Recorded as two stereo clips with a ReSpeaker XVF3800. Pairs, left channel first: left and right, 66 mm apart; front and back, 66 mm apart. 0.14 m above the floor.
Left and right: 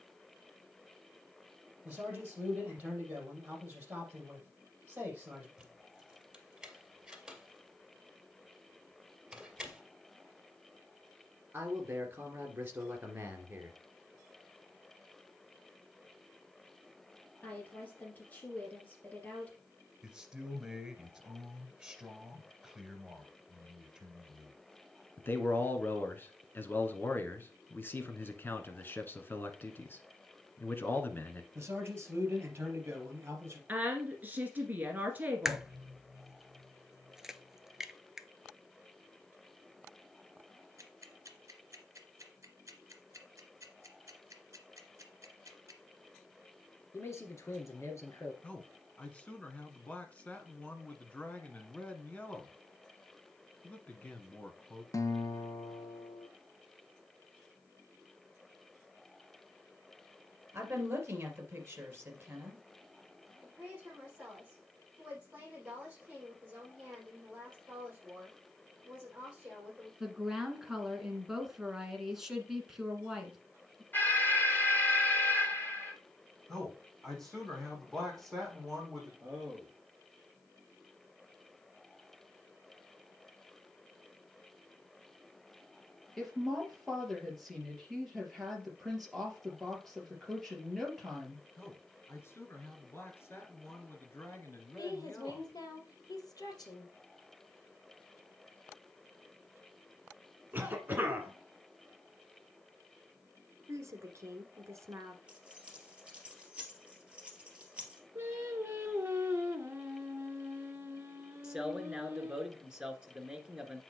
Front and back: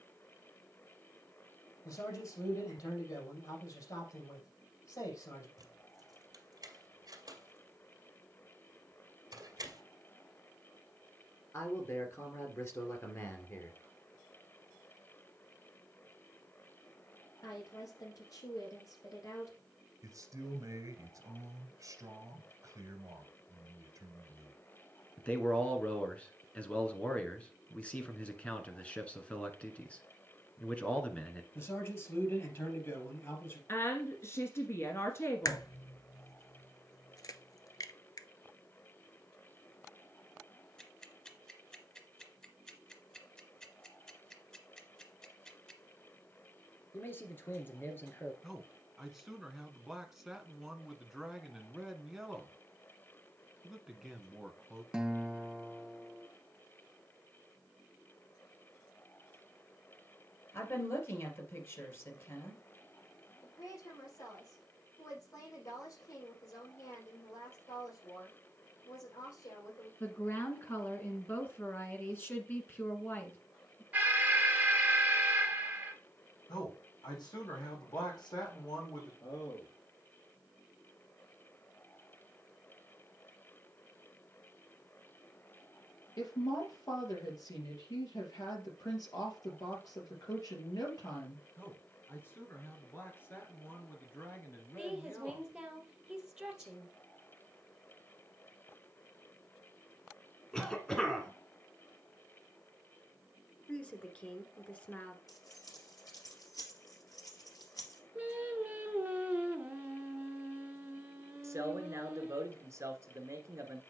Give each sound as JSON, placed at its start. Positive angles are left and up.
{"t": 1.9, "sound": "a man speaking", "azimuth_deg": -25, "distance_m": 5.5}
{"t": 5.6, "sound": "keys jangling", "azimuth_deg": -170, "distance_m": 2.0}
{"t": 11.5, "sound": "a man speaking", "azimuth_deg": -35, "distance_m": 2.5}
{"t": 17.4, "sound": "a woman speaking", "azimuth_deg": 25, "distance_m": 3.5}
{"t": 20.0, "sound": "a man speaking", "azimuth_deg": -170, "distance_m": 2.5}
{"t": 25.2, "sound": "a man speaking", "azimuth_deg": 60, "distance_m": 1.3}
{"t": 31.6, "sound": "a man speaking", "azimuth_deg": -40, "distance_m": 3.0}
{"t": 33.7, "sound": "a woman speaking", "azimuth_deg": -35, "distance_m": 1.6}
{"t": 35.5, "sound": "a crack", "azimuth_deg": -10, "distance_m": 0.6}
{"t": 40.8, "sound": "ticking", "azimuth_deg": -70, "distance_m": 1.9}
{"t": 46.9, "sound": "a man speaking", "azimuth_deg": 55, "distance_m": 2.5}
{"t": 48.4, "sound": "a man speaking", "azimuth_deg": 105, "distance_m": 1.2}
{"t": 54.9, "sound": "a guitar", "azimuth_deg": 105, "distance_m": 0.8}
{"t": 60.5, "sound": "a woman speaking", "azimuth_deg": -35, "distance_m": 3.0}
{"t": 63.4, "sound": "a woman speaking", "azimuth_deg": -20, "distance_m": 5.5}
{"t": 70.0, "sound": "a woman speaking", "azimuth_deg": -10, "distance_m": 1.8}
{"t": 73.9, "sound": "an alarm", "azimuth_deg": 130, "distance_m": 2.5}
{"t": 76.5, "sound": "a man speaking", "azimuth_deg": 5, "distance_m": 6.5}
{"t": 79.2, "sound": "a man speaking", "azimuth_deg": -5, "distance_m": 4.0}
{"t": 86.2, "sound": "a woman speaking", "azimuth_deg": 0, "distance_m": 3.5}
{"t": 91.6, "sound": "a man speaking", "azimuth_deg": 50, "distance_m": 2.5}
{"t": 94.8, "sound": "a woman speaking", "azimuth_deg": 100, "distance_m": 3.0}
{"t": 100.5, "sound": "a cough", "azimuth_deg": -65, "distance_m": 1.8}
{"t": 103.7, "sound": "a woman speaking", "azimuth_deg": -65, "distance_m": 1.6}
{"t": 105.3, "sound": "keys jangling", "azimuth_deg": -20, "distance_m": 2.0}
{"t": 108.2, "sound": "singing", "azimuth_deg": -125, "distance_m": 1.3}
{"t": 111.4, "sound": "a man speaking", "azimuth_deg": -170, "distance_m": 1.8}